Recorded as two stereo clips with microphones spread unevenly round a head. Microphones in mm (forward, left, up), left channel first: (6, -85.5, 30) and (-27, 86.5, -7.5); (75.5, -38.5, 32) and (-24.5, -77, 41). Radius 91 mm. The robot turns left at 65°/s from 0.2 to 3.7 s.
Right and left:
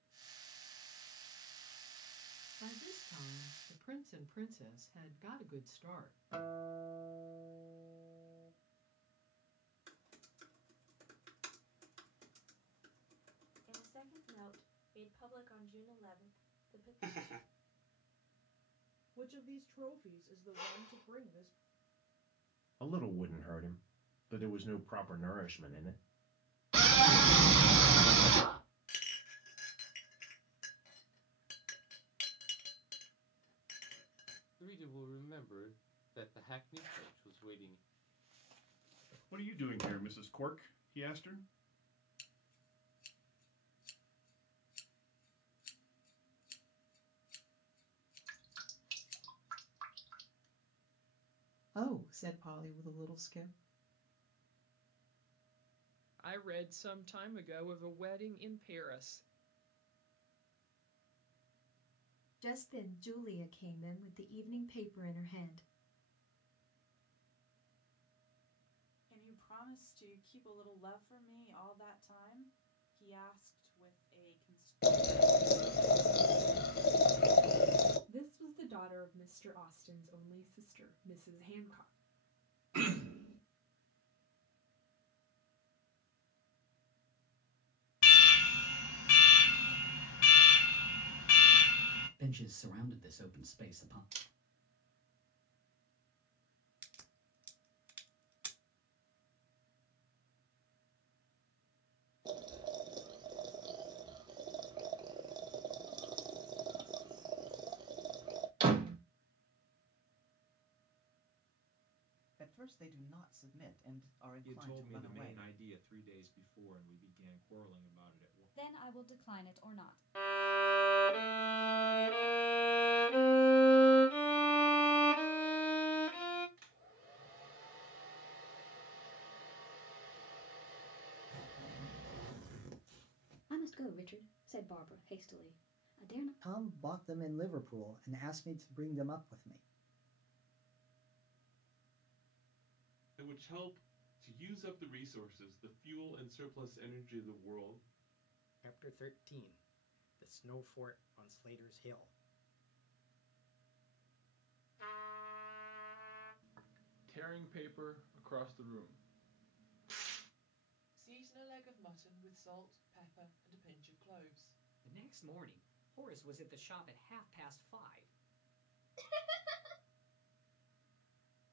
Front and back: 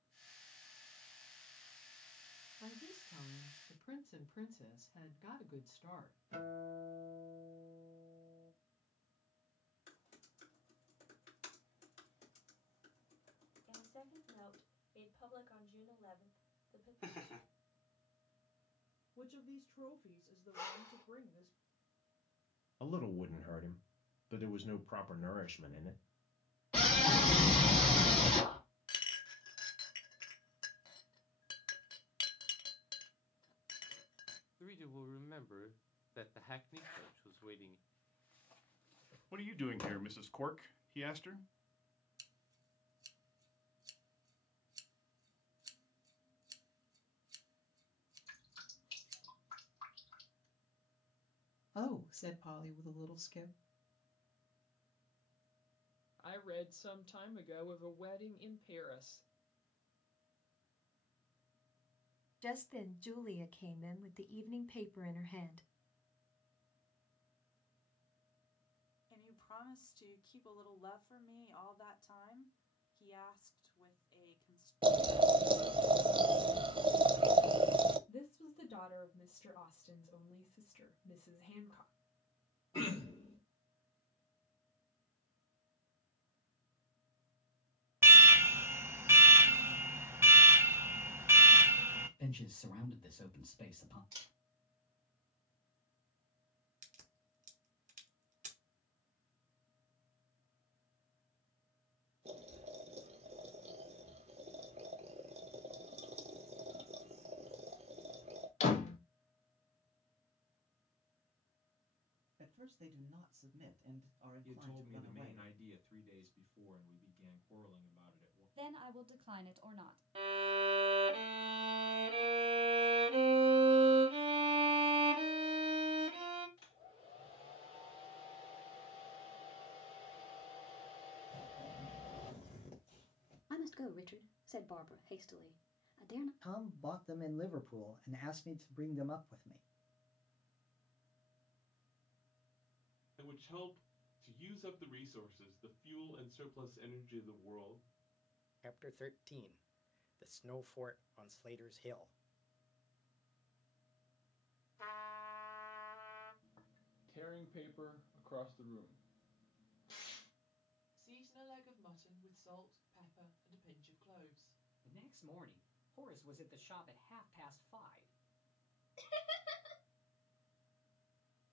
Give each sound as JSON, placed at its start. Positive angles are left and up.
{"t": 2.6, "sound": "a woman speaking", "azimuth_deg": 125, "distance_m": 1.0}
{"t": 6.3, "sound": "a guitar", "azimuth_deg": 170, "distance_m": 1.0}
{"t": 9.9, "sound": "typing on a keyboard", "azimuth_deg": 40, "distance_m": 1.8}
{"t": 13.7, "sound": "a woman speaking", "azimuth_deg": 45, "distance_m": 1.9}
{"t": 17.0, "sound": "laughter", "azimuth_deg": 95, "distance_m": 1.4}
{"t": 19.2, "sound": "a woman speaking", "azimuth_deg": 50, "distance_m": 0.9}
{"t": 20.5, "sound": "breathing", "azimuth_deg": -30, "distance_m": 1.0}
{"t": 22.8, "sound": "a man speaking", "azimuth_deg": 5, "distance_m": 0.6}
{"t": 26.7, "sound": "a scream", "azimuth_deg": 100, "distance_m": 1.8}
{"t": 28.9, "sound": "a clink", "azimuth_deg": -25, "distance_m": 0.5}
{"t": 34.6, "sound": "a man speaking", "azimuth_deg": -10, "distance_m": 0.6}
{"t": 36.8, "sound": "a zipper", "azimuth_deg": 85, "distance_m": 0.7}
{"t": 39.3, "sound": "a man speaking", "azimuth_deg": -65, "distance_m": 1.0}
{"t": 42.2, "sound": "scissors", "azimuth_deg": -110, "distance_m": 0.6}
{"t": 48.3, "sound": "dripping", "azimuth_deg": 90, "distance_m": 1.8}
{"t": 51.8, "sound": "a woman speaking", "azimuth_deg": 30, "distance_m": 0.9}
{"t": 56.2, "sound": "a woman speaking", "azimuth_deg": 70, "distance_m": 0.6}
{"t": 62.4, "sound": "a woman speaking", "azimuth_deg": -55, "distance_m": 1.0}
{"t": 69.1, "sound": "a woman speaking", "azimuth_deg": -10, "distance_m": 1.0}
{"t": 74.8, "sound": "boiling", "azimuth_deg": -115, "distance_m": 0.5}
{"t": 78.1, "sound": "a woman speaking", "azimuth_deg": 50, "distance_m": 1.3}
{"t": 82.7, "sound": "throat clearing", "azimuth_deg": 95, "distance_m": 1.2}
{"t": 88.0, "sound": "an alarm", "azimuth_deg": -90, "distance_m": 0.6}
{"t": 92.2, "sound": "a man speaking", "azimuth_deg": 65, "distance_m": 2.0}
{"t": 94.1, "sound": "a camera shutter", "azimuth_deg": 140, "distance_m": 1.1}
{"t": 96.8, "sound": "a crack", "azimuth_deg": -175, "distance_m": 1.0}
{"t": 102.2, "sound": "boiling", "azimuth_deg": 165, "distance_m": 0.5}
{"t": 108.6, "sound": "a door slam", "azimuth_deg": 40, "distance_m": 0.9}
{"t": 112.4, "sound": "a man speaking", "azimuth_deg": 180, "distance_m": 0.8}
{"t": 114.4, "sound": "a man speaking", "azimuth_deg": 105, "distance_m": 1.7}
{"t": 118.6, "sound": "a woman speaking", "azimuth_deg": -140, "distance_m": 0.7}
{"t": 120.2, "sound": "a violin", "azimuth_deg": -150, "distance_m": 0.6}
{"t": 126.6, "sound": "a hair dryer", "azimuth_deg": 70, "distance_m": 1.9}
{"t": 131.3, "sound": "a zipper", "azimuth_deg": 75, "distance_m": 1.0}
{"t": 133.5, "sound": "a woman speaking", "azimuth_deg": -15, "distance_m": 1.0}
{"t": 136.4, "sound": "a man speaking", "azimuth_deg": 85, "distance_m": 0.5}
{"t": 143.2, "sound": "a man speaking", "azimuth_deg": 90, "distance_m": 1.5}
{"t": 148.6, "sound": "a man speaking", "azimuth_deg": -70, "distance_m": 0.5}
{"t": 154.8, "sound": "a trumpet", "azimuth_deg": -40, "distance_m": 0.9}
{"t": 156.4, "sound": "tearing paper", "azimuth_deg": 80, "distance_m": 0.6}
{"t": 161.0, "sound": "a woman speaking", "azimuth_deg": 80, "distance_m": 1.9}
{"t": 164.8, "sound": "a man speaking", "azimuth_deg": 95, "distance_m": 1.1}
{"t": 169.0, "sound": "laughter", "azimuth_deg": 35, "distance_m": 1.3}